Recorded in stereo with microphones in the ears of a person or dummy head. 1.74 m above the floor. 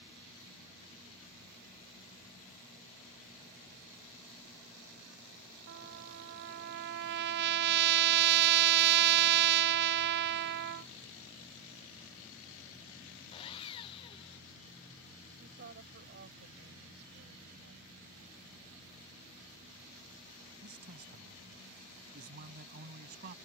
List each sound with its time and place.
5.7 s a trumpet: 55° right (ahead or behind)
13.3 s sawing: 25° left (ahead or behind)
15.4 s a woman speaking: 55° right (ahead or behind)
20.6 s a man speaking: 50° right (ahead or behind)